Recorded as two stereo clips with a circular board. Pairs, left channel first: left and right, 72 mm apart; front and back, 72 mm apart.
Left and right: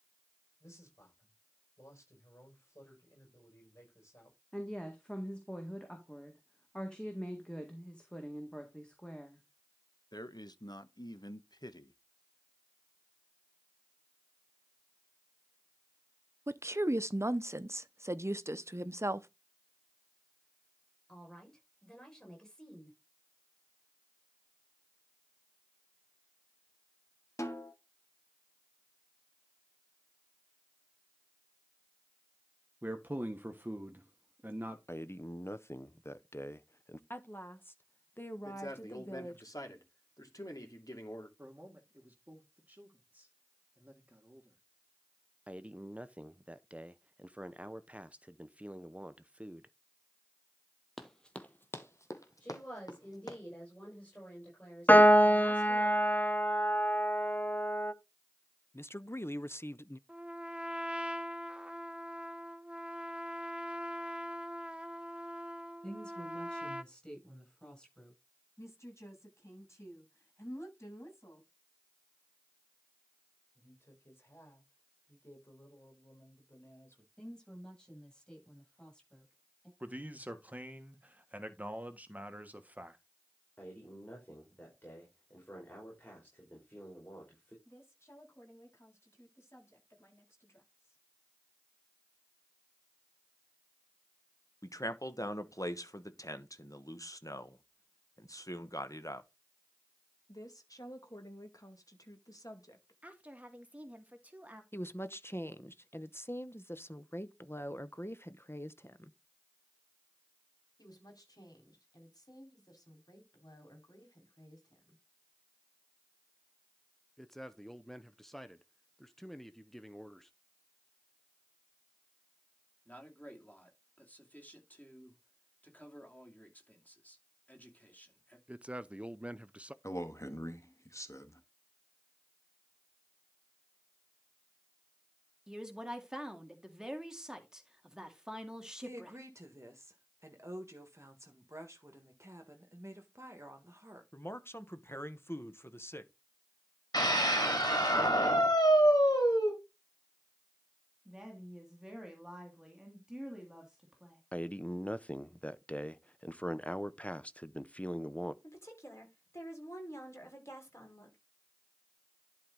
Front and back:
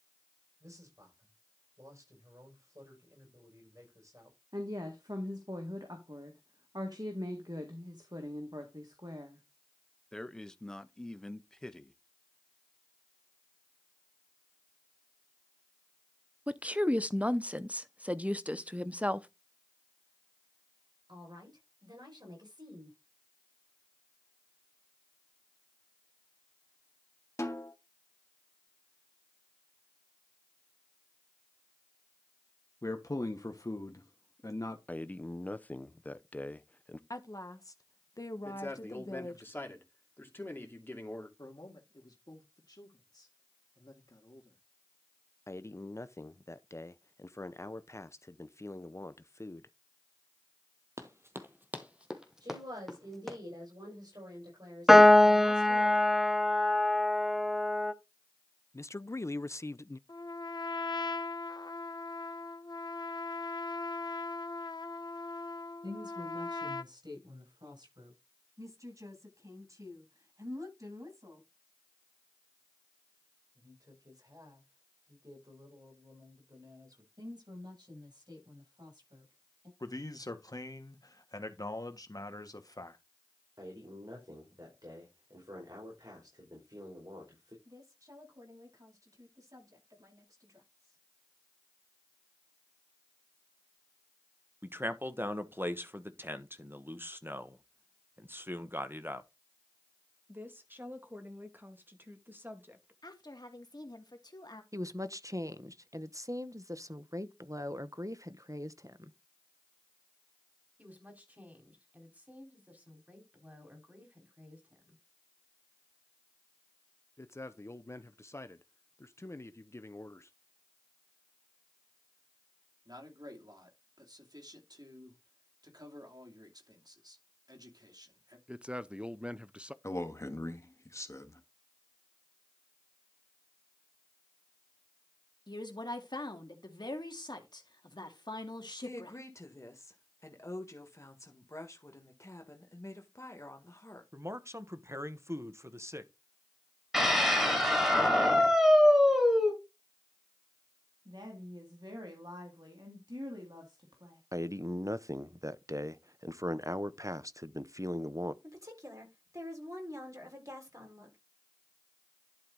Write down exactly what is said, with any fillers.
Missus Boffin, lost in her own fluttered inability to make this out. And yet, from his boyhood upward, Archie had made good his footing in Berkeley Square. There is not even pity. What curious nonsense, said Eustace to himself. All right, then I shall make a scene. We're pulling for food, and not... I had eaten nothing that day, and... At last, they arrived at the, the old village. Men have decided. There's too many of you giving order. For a moment, it was both the children's, and then it got older. I had eaten nothing that day, and for an hour past had been feeling the want of food. She was, indeed, as one historian declares... Mister Greeley received... Things were much in the state when the frost broke. Mister Joseph came too, and looked and whistled. When he took his half, he gave the little old woman the bananas with... Things were much in the state when the frost broke. For these are plain and acknowledged matters of fact. I had eaten nothing that day, and for an hour past had been feeling the want of food. This shall accordingly constitute the subject of my next address. We trampled down a place for the tent in the loose snow, and soon got it up. This shall accordingly constitute the subject. After having seen him for two hours, he was much changed, and it seemed as if some great blow or grief had crazed him. He was much changed, and it seemed as if some great blow or grief had crazed him. It's as the old men have decided. There's too many of you giving orders. Not a great lot, but sufficient to to cover all your expenses. Education. It's as the old men have decided. Hello, Henry, he said. Here's what I found at the very site of that final shipwreck. He agreed to this, and Ojo found some brushwood in the cabin and made a fire on the hearth. Remarks on preparing food for the sick. Then he is very lively and dearly loves to play. I had eaten nothing that day, and for an hour past had been feeling the want. In particular, there is one yonder of a Gascon look.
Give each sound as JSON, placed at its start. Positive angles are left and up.
{"t": 0.6, "sound": "a man speaking", "azimuth_deg": 135, "distance_m": 6.0}
{"t": 4.5, "sound": "a woman speaking", "azimuth_deg": 165, "distance_m": 1.7}
{"t": 10.1, "sound": "a man speaking", "azimuth_deg": 80, "distance_m": 1.0}
{"t": 16.5, "sound": "a woman speaking", "azimuth_deg": -115, "distance_m": 0.7}
{"t": 21.1, "sound": "a woman speaking", "azimuth_deg": 170, "distance_m": 5.5}
{"t": 27.4, "sound": "a snare drum", "azimuth_deg": 50, "distance_m": 1.4}
{"t": 32.8, "sound": "a man speaking", "azimuth_deg": -30, "distance_m": 1.0}
{"t": 34.9, "sound": "a man speaking", "azimuth_deg": 60, "distance_m": 0.7}
{"t": 37.1, "sound": "a woman speaking", "azimuth_deg": 35, "distance_m": 1.1}
{"t": 38.4, "sound": "a man speaking", "azimuth_deg": 60, "distance_m": 2.5}
{"t": 41.4, "sound": "a man speaking", "azimuth_deg": -25, "distance_m": 1.9}
{"t": 45.5, "sound": "a man speaking", "azimuth_deg": -25, "distance_m": 0.7}
{"t": 51.0, "sound": "running footsteps", "azimuth_deg": 180, "distance_m": 1.6}
{"t": 52.4, "sound": "a woman speaking", "azimuth_deg": 160, "distance_m": 5.5}
{"t": 54.9, "sound": "a piano", "azimuth_deg": 100, "distance_m": 0.7}
{"t": 58.7, "sound": "a man speaking", "azimuth_deg": 45, "distance_m": 0.5}
{"t": 60.1, "sound": "a trumpet", "azimuth_deg": -15, "distance_m": 0.6}
{"t": 65.8, "sound": "a woman speaking", "azimuth_deg": 165, "distance_m": 6.0}
{"t": 68.6, "sound": "a woman speaking", "azimuth_deg": 140, "distance_m": 7.5}
{"t": 73.5, "sound": "a woman speaking", "azimuth_deg": 145, "distance_m": 4.0}
{"t": 77.2, "sound": "a woman speaking", "azimuth_deg": 170, "distance_m": 7.0}
{"t": 79.8, "sound": "a man speaking", "azimuth_deg": -25, "distance_m": 1.4}
{"t": 83.6, "sound": "a man speaking", "azimuth_deg": 150, "distance_m": 5.0}
{"t": 87.7, "sound": "a woman speaking", "azimuth_deg": 145, "distance_m": 7.5}
{"t": 94.6, "sound": "a man speaking", "azimuth_deg": 125, "distance_m": 1.2}
{"t": 100.3, "sound": "a woman speaking", "azimuth_deg": 120, "distance_m": 2.0}
{"t": 103.0, "sound": "a woman speaking", "azimuth_deg": -20, "distance_m": 1.9}
{"t": 104.7, "sound": "a woman speaking", "azimuth_deg": 145, "distance_m": 0.8}
{"t": 110.8, "sound": "a woman speaking", "azimuth_deg": 110, "distance_m": 4.0}
{"t": 117.2, "sound": "a man speaking", "azimuth_deg": 5, "distance_m": 0.7}
{"t": 122.8, "sound": "a man speaking", "azimuth_deg": 155, "distance_m": 3.0}
{"t": 128.5, "sound": "a man speaking", "azimuth_deg": -130, "distance_m": 0.5}
{"t": 129.8, "sound": "a man speaking", "azimuth_deg": 50, "distance_m": 1.5}
{"t": 135.5, "sound": "a woman speaking", "azimuth_deg": -10, "distance_m": 1.9}
{"t": 138.8, "sound": "a woman speaking", "azimuth_deg": -45, "distance_m": 1.6}
{"t": 144.1, "sound": "a man speaking", "azimuth_deg": 140, "distance_m": 1.1}
{"t": 146.9, "sound": "a scream", "azimuth_deg": 95, "distance_m": 3.5}
{"t": 151.1, "sound": "a woman speaking", "azimuth_deg": -170, "distance_m": 1.9}
{"t": 154.3, "sound": "a man speaking", "azimuth_deg": 160, "distance_m": 0.6}
{"t": 158.4, "sound": "a woman speaking", "azimuth_deg": 140, "distance_m": 4.5}